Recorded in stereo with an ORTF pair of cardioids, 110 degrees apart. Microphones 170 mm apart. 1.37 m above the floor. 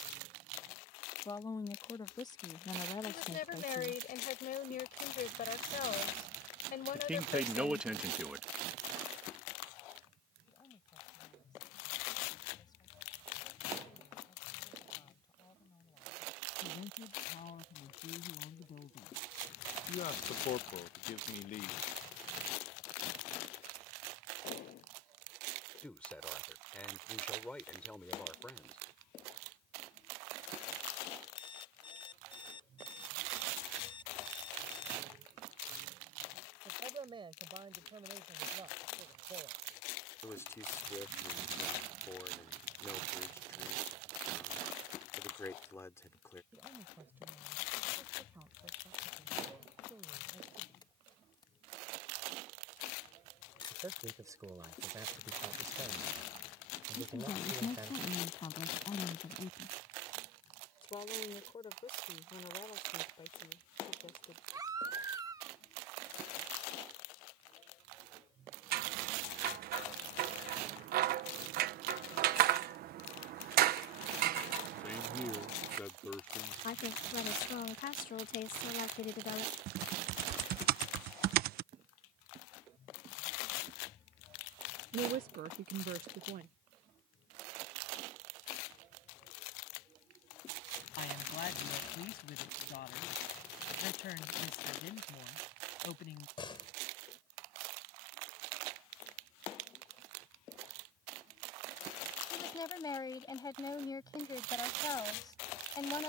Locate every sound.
1.2 s a woman speaking: 25° left; by 4.0 s 35° left
3.1 s a woman speaking: 60° left
6.9 s a man speaking: 5° right
10.5 s a woman speaking: 25° left
16.6 s a woman speaking: 50° left
19.9 s a man speaking: 55° left
24.4 s an explosion: 65° left
25.8 s a man speaking: 10° left
31.4 s an alarm clock: 30° left
36.6 s a man speaking: 30° right
40.2 s a man speaking: 15° left
46.5 s a woman speaking: 10° right
50.8 s a camera shutter: 30° left
53.7 s a man speaking: 20° right
57.0 s a woman speaking: 30° left
60.8 s a woman speaking: 30° left
64.5 s a baby crying: 20° right
68.7 s scissors: 70° right
74.8 s a man speaking: 10° left
76.6 s a woman speaking: 60° left
79.7 s typing on a keyboard: 70° right
81.7 s footsteps: 45° right
84.9 s a woman speaking: 60° right
91.0 s a woman speaking: 70° left
96.4 s a door slam: 30° left
102.3 s a woman speaking: 25° left